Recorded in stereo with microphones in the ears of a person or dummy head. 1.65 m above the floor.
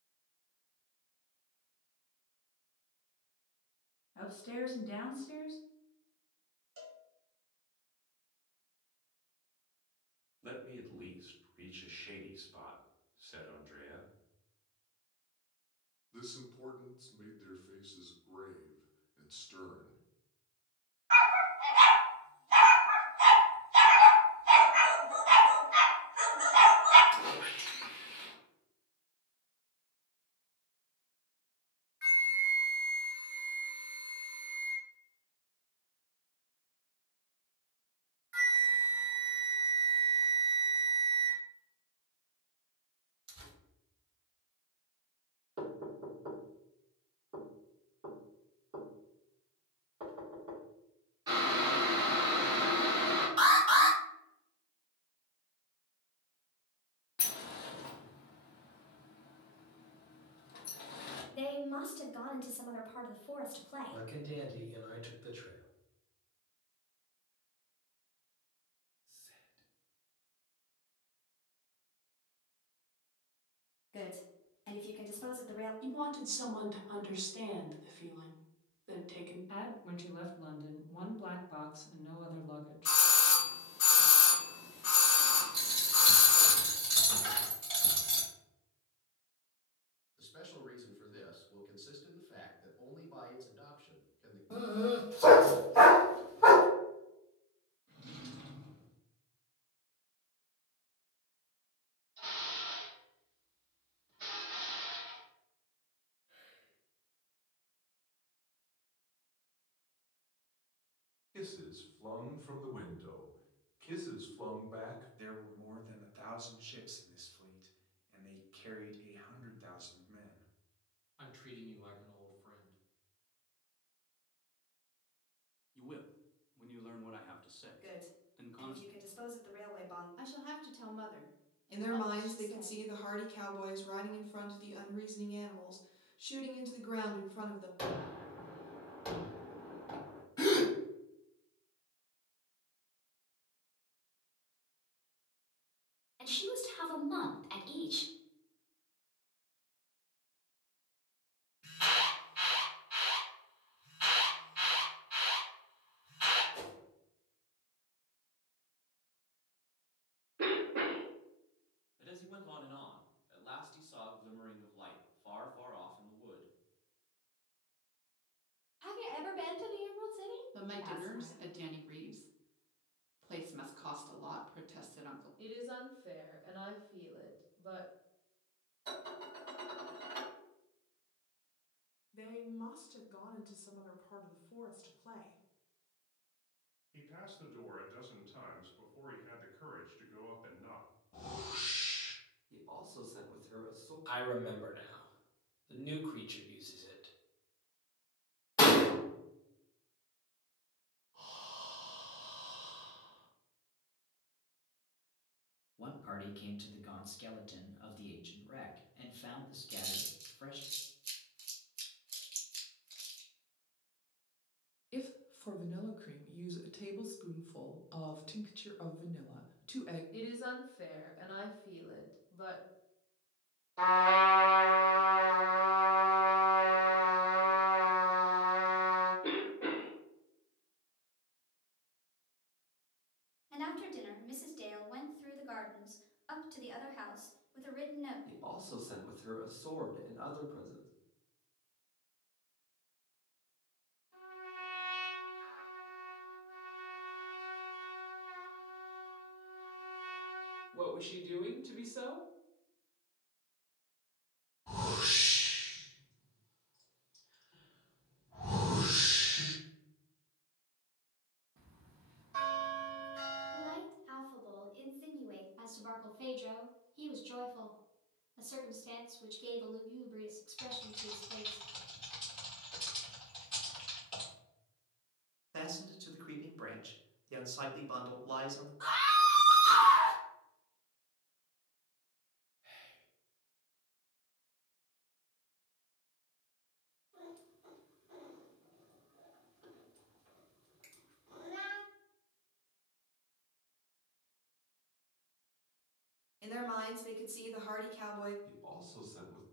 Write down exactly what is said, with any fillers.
Upstairs and downstairs? They must have gone into some other part of the forest to play. Buck and Dandy and I took the trail. Good. And if you can dispose of the rail... You wanted someone to understand the feeling that had taken... Had, when she left London, one black box and no other luggage. The special reason for this will consist in the fact that only by its adoption can the... Kisses flung from the window, kisses flung back. There were more than a thousand ships in this fleet, and they carried a hundred thousand men. I'm treating you like an old friend. You will, when you learn what I have to say. Good. Then and if you can dispose of the railway bond... I shall have to tell Mother. In their minds, they could see the hardy cowboys riding in front of the unreasoning animals, shooting into the ground in front of them. And she was to have a month at each. But as he went on and on, at last he saw a glimmering of light far, far off in the wood. Have you ever been to the Emerald City? But my dinners at Danny Greaves. Place must cost a lot, protested Uncle. It is unfair, and I feel it, but... They must have gone into some other part of the forest to play. He passed the door a dozen times before he had the courage to go up and knock. He also sent with her a soul. I remember now. The new creature uses it. One party came to the gaunt skeleton of the ancient wreck and found the scattered, fresh... If for vanilla cream, use a tablespoonful of tincture of vanilla, two eggs... It is unfair, and I feel it, but... And after dinner, Missus Dale went through the gardens, up to the other house, with a written note. He also sent with her a sword and other presents. What was she doing to be so? Whoosh. Whoosh. Polite, affable, insinuate. As to Barkle Phaedro, he was joyful, a circumstance which gave a lugubrious expression to his face. Fastened to the creeping branch, the unsightly bundle lies on the... In their minds, they could see the hardy cowboy. He also sent with...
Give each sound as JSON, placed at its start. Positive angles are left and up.
{"t": 4.2, "sound": "a woman speaking", "side_deg": 65, "distance_m": 1.2}
{"t": 6.8, "sound": "a cowbell", "side_deg": -65, "distance_m": 0.9}
{"t": 10.4, "sound": "a man speaking", "side_deg": -10, "distance_m": 1.3}
{"t": 16.1, "sound": "a man speaking", "side_deg": 5, "distance_m": 1.1}
{"t": 21.1, "sound": "a dog barking", "side_deg": -30, "distance_m": 1.6}
{"t": 27.1, "sound": "a squeak", "side_deg": -5, "distance_m": 0.7}
{"t": 32.0, "sound": "a flute", "side_deg": -20, "distance_m": 0.9}
{"t": 38.3, "sound": "a flute", "side_deg": -55, "distance_m": 0.8}
{"t": 43.3, "sound": "tearing paper", "side_deg": -25, "distance_m": 1.2}
{"t": 45.6, "sound": "knocking", "side_deg": -25, "distance_m": 1.2}
{"t": 51.3, "sound": "boiling", "side_deg": -15, "distance_m": 0.9}
{"t": 53.4, "sound": "an alarm", "side_deg": -25, "distance_m": 1.1}
{"t": 57.2, "sound": "a sliding door", "side_deg": 55, "distance_m": 0.5}
{"t": 61.3, "sound": "a woman speaking", "side_deg": 40, "distance_m": 1.0}
{"t": 63.9, "sound": "a man speaking", "side_deg": -5, "distance_m": 1.4}
{"t": 69.1, "sound": "whispering", "side_deg": -10, "distance_m": 1.1}
{"t": 73.9, "sound": "a woman speaking", "side_deg": 30, "distance_m": 0.8}
{"t": 75.8, "sound": "a woman speaking", "side_deg": -55, "distance_m": 1.1}
{"t": 79.5, "sound": "a woman speaking", "side_deg": 40, "distance_m": 0.9}
{"t": 82.8, "sound": "a doorbell", "side_deg": 60, "distance_m": 0.7}
{"t": 85.5, "sound": "a dropped coin", "side_deg": -20, "distance_m": 1.4}
{"t": 90.2, "sound": "a man speaking", "side_deg": 10, "distance_m": 1.4}
{"t": 94.5, "sound": "a dog barking", "side_deg": 15, "distance_m": 1.7}
{"t": 97.9, "sound": "a drawer", "side_deg": -45, "distance_m": 1.6}
{"t": 102.2, "sound": "dishes clattering", "side_deg": -50, "distance_m": 1.3}
{"t": 106.3, "sound": "whispering", "side_deg": -35, "distance_m": 0.7}
{"t": 111.3, "sound": "a man speaking", "side_deg": 5, "distance_m": 1.3}
{"t": 115.2, "sound": "a man speaking", "side_deg": -70, "distance_m": 0.9}
{"t": 121.2, "sound": "a man speaking", "side_deg": 5, "distance_m": 1.5}
{"t": 125.8, "sound": "a man speaking", "side_deg": 10, "distance_m": 0.6}
{"t": 127.8, "sound": "a woman speaking", "side_deg": 5, "distance_m": 1.2}
{"t": 130.2, "sound": "a woman speaking", "side_deg": -70, "distance_m": 1.0}
{"t": 131.7, "sound": "a woman speaking", "side_deg": 35, "distance_m": 0.9}
{"t": 137.8, "sound": "a gunshot", "side_deg": 10, "distance_m": 1.6}
{"t": 140.4, "sound": "a gasp", "side_deg": 20, "distance_m": 0.7}
{"t": 146.2, "sound": "a woman speaking", "side_deg": 10, "distance_m": 1.4}
{"t": 151.6, "sound": "an alarm", "side_deg": 0, "distance_m": 1.5}
{"t": 156.5, "sound": "a whoosh", "side_deg": 20, "distance_m": 1.1}
{"t": 160.4, "sound": "a cough", "side_deg": -55, "distance_m": 0.5}
{"t": 162.0, "sound": "a man speaking", "side_deg": 45, "distance_m": 1.0}
{"t": 168.8, "sound": "a woman speaking", "side_deg": 0, "distance_m": 0.7}
{"t": 170.5, "sound": "a woman speaking", "side_deg": -35, "distance_m": 0.6}
{"t": 175.4, "sound": "a woman speaking", "side_deg": -30, "distance_m": 0.9}
{"t": 178.8, "sound": "dishes clattering", "side_deg": -50, "distance_m": 1.4}
{"t": 182.1, "sound": "a woman speaking", "side_deg": 50, "distance_m": 0.5}
{"t": 186.9, "sound": "a man speaking", "side_deg": -55, "distance_m": 1.4}
{"t": 191.1, "sound": "a whoosh", "side_deg": 35, "distance_m": 0.5}
{"t": 192.5, "sound": "a man speaking", "side_deg": -45, "distance_m": 0.7}
{"t": 194.1, "sound": "a man speaking", "side_deg": 30, "distance_m": 1.0}
{"t": 198.6, "sound": "a door slam", "side_deg": 30, "distance_m": 0.6}
{"t": 201.1, "sound": "breathing", "side_deg": -40, "distance_m": 1.8}
{"t": 205.8, "sound": "a man speaking", "side_deg": 65, "distance_m": 0.6}
{"t": 209.7, "sound": "chewing", "side_deg": -50, "distance_m": 0.6}
{"t": 214.9, "sound": "a woman speaking", "side_deg": 15, "distance_m": 0.6}
{"t": 220.1, "sound": "a woman speaking", "side_deg": 60, "distance_m": 0.7}
{"t": 223.8, "sound": "a trumpet", "side_deg": -10, "distance_m": 1.3}
{"t": 229.2, "sound": "a cough", "side_deg": 15, "distance_m": 1.2}
{"t": 233.5, "sound": "a woman speaking", "side_deg": 10, "distance_m": 1.4}
{"t": 238.2, "sound": "a man speaking", "side_deg": -5, "distance_m": 1.2}
{"t": 244.1, "sound": "a trumpet", "side_deg": 0, "distance_m": 1.7}
{"t": 250.7, "sound": "a woman speaking", "side_deg": -45, "distance_m": 0.7}
{"t": 254.7, "sound": "a whoosh", "side_deg": 15, "distance_m": 1.6}
{"t": 261.6, "sound": "a bell", "side_deg": -60, "distance_m": 0.6}
{"t": 263.5, "sound": "a woman speaking", "side_deg": -40, "distance_m": 1.0}
{"t": 265.6, "sound": "a woman speaking", "side_deg": -55, "distance_m": 1.5}
{"t": 270.6, "sound": "typing on a keyboard", "side_deg": 10, "distance_m": 1.3}
{"t": 275.5, "sound": "a man speaking", "side_deg": -80, "distance_m": 0.8}
{"t": 278.8, "sound": "a scream", "side_deg": -20, "distance_m": 1.0}
{"t": 282.6, "sound": "whispering", "side_deg": -55, "distance_m": 1.2}
{"t": 287.1, "sound": "a cat meowing", "side_deg": -25, "distance_m": 1.3}
{"t": 290.8, "sound": "a finger snap", "side_deg": -30, "distance_m": 1.0}
{"t": 296.4, "sound": "a woman speaking", "side_deg": -5, "distance_m": 1.3}
{"t": 298.4, "sound": "a man speaking", "side_deg": -55, "distance_m": 1.3}